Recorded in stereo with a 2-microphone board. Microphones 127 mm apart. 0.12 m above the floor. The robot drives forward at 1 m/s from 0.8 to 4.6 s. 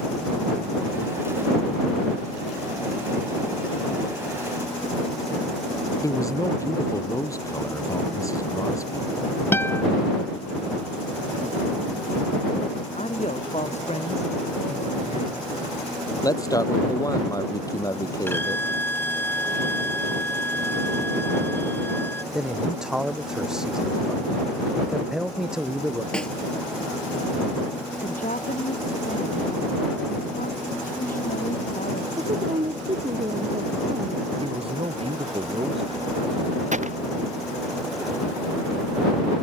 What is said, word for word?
There was no beautiful rose color about Missus Crosby. Adios, false friends. Let's start with the one, Marviki Marviki. Then an intolerable thirst seized me, compelled me to leave the room. The Japanese there was no beautiful rose.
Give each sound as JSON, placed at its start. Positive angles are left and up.
{"t": 6.0, "sound": "a man speaking", "side_deg": 25}
{"t": 9.5, "sound": "a guitar", "side_deg": 15}
{"t": 12.9, "sound": "a man speaking", "side_deg": 55}
{"t": 16.2, "sound": "a man speaking", "side_deg": 25}
{"t": 18.3, "sound": "a violin", "side_deg": 15}
{"t": 22.3, "sound": "a man speaking", "side_deg": -5}
{"t": 26.1, "sound": "a snare drum", "side_deg": 5}
{"t": 28.0, "sound": "a woman speaking", "side_deg": 85}
{"t": 32.2, "sound": "a woman speaking", "side_deg": -50}
{"t": 34.4, "sound": "a man speaking", "side_deg": -45}
{"t": 36.7, "sound": "a gunshot", "side_deg": -65}